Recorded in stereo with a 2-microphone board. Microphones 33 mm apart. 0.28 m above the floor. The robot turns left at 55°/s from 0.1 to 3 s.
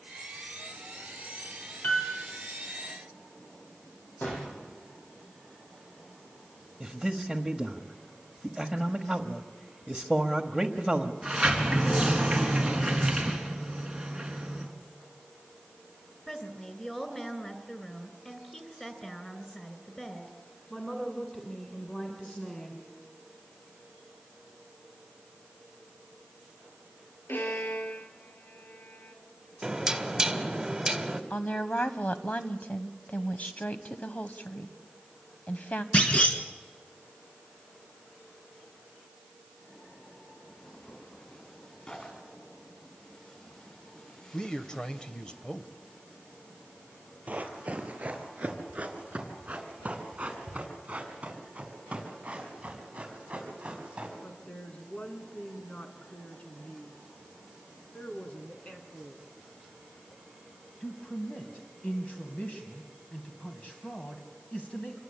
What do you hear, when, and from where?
1.8 s a piano: 70° left (ahead or behind), 5 m; by 2.1 s 55° left (ahead or behind), 5 m
4.2 s a gunshot: 65° left (ahead or behind), 8.5 m
6.8 s a man speaking: 5° right (ahead or behind), 1.2 m
11.2 s a sliding door: 15° right (ahead or behind), 3.5 m
16.3 s a woman speaking: 15° left (ahead or behind), 3 m
20.7 s a woman speaking: 20° left (ahead or behind), 3 m
27.3 s a violin: 80° left, 1.6 m
29.6 s knocking: 15° right (ahead or behind), 1.5 m
31.3 s a woman speaking: 50° left (ahead or behind), 1.4 m
35.9 s a clunk: 45° left (ahead or behind), 1.7 m
40.5 s tearing paper: 30° left (ahead or behind), 8.5 m
44.3 s a man speaking: 25° left (ahead or behind), 0.9 m
47.3 s running footsteps: 45° right (ahead or behind), 5 m; by 54.1 s 30° right (ahead or behind), 9 m
54.2 s a woman speaking: 40° left (ahead or behind), 3 m
60.8 s a man speaking: 45° left (ahead or behind), 2.5 m